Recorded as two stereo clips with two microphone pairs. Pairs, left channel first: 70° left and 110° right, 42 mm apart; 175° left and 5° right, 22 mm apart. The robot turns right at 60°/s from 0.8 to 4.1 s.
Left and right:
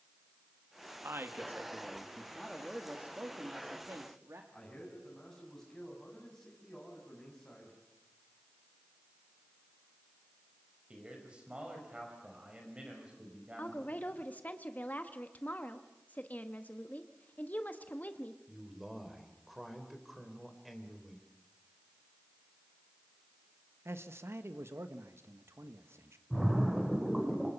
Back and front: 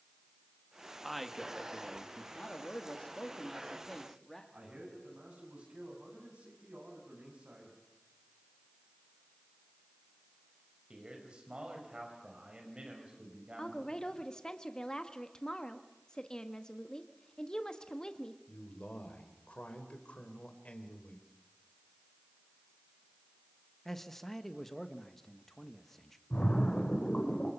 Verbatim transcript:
I get what you're saying. Not a word was spoken after saying rat I heard that the master will scale one hundred sixty yards at the ringside. Here, the smaller calf fry and minnows would be I'll go right over to Spencerville after it tomorrow, said Anne resolutely, and you must come with me. You lie, cried the colonel angrily. As society was organized in the twentieth century,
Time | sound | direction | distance
1.0 | a woman speaking | 95° right | 2 m
2.4 | a man speaking | 145° left | 1.8 m
4.5 | a man speaking | 10° right | 6.5 m
10.9 | a man speaking | 45° right | 5 m
13.6 | a woman speaking | 120° left | 1.3 m
18.5 | a man speaking | 160° left | 3.5 m
23.9 | a man speaking | 110° right | 1.4 m
26.3 | a splash | 165° left | 3.5 m